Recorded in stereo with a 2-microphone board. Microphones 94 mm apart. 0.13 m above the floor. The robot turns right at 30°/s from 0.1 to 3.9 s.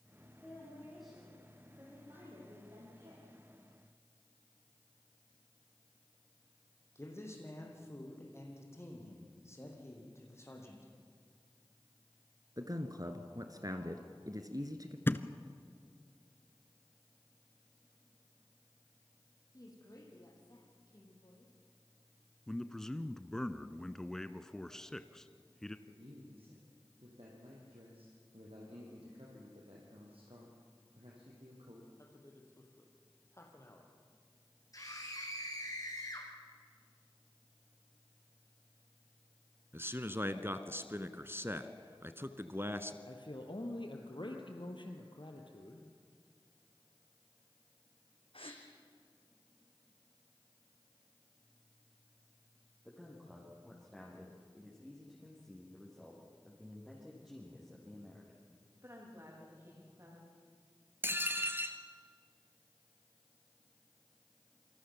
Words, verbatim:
Pela admiration, but admire with them again. Give this man food and detain him, said he to the sergeant. The gun club, once founded, it is easy to get. He is greatly upset, King's voice. When the presumed Bernard went away before six, he did. With that light dress, without anything to cover you but that brown scarf, perhaps you feel cold? Calculated swiftly. Half an hour. As soon as I had got the spinnaker set, I took the glass. I feel only a great emotion of gratitude. The gun club, once founded, it is easy to conceive the result of the inventive genius of the American. But I'm glad for the King's son.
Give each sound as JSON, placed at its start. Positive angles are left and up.
{"t": 0.4, "sound": "a woman speaking", "azimuth_deg": 165, "distance_m": 6.5}
{"t": 7.0, "sound": "a man speaking", "side_deg": 30, "distance_m": 6.0}
{"t": 12.6, "sound": "a man speaking", "side_deg": -40, "distance_m": 1.7}
{"t": 15.1, "sound": "a thud", "side_deg": 25, "distance_m": 0.8}
{"t": 19.5, "sound": "a woman speaking", "side_deg": 40, "distance_m": 5.5}
{"t": 22.5, "sound": "a man speaking", "side_deg": 5, "distance_m": 1.1}
{"t": 25.9, "sound": "a man speaking", "side_deg": -75, "distance_m": 5.5}
{"t": 32.0, "sound": "a man speaking", "side_deg": 30, "distance_m": 4.5}
{"t": 34.7, "sound": "a scream", "side_deg": 40, "distance_m": 7.5}
{"t": 39.7, "sound": "a man speaking", "side_deg": -25, "distance_m": 1.2}
{"t": 43.1, "sound": "a man speaking", "side_deg": 60, "distance_m": 3.0}
{"t": 48.3, "sound": "a gasp", "side_deg": 75, "distance_m": 3.0}
{"t": 52.9, "sound": "a man speaking", "side_deg": -5, "distance_m": 5.5}
{"t": 58.8, "sound": "a woman speaking", "side_deg": -30, "distance_m": 9.5}
{"t": 61.0, "sound": "dishes clattering", "side_deg": -25, "distance_m": 1.6}